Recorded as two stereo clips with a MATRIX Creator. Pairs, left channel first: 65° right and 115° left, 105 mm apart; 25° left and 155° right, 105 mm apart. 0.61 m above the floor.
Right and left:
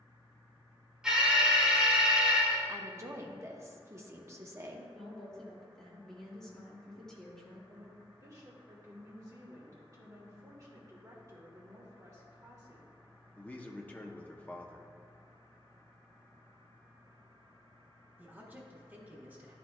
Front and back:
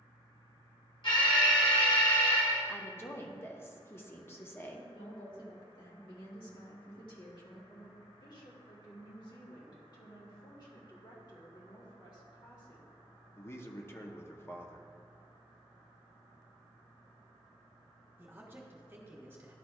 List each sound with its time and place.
1.0 s an alarm: 30° left, 1.4 m
2.7 s a woman speaking: 70° left, 0.7 m
4.9 s a woman speaking: 15° left, 1.9 m
7.7 s a woman speaking: 60° left, 1.5 m
13.4 s a man speaking: 15° right, 0.6 m
18.2 s a man speaking: 165° left, 1.1 m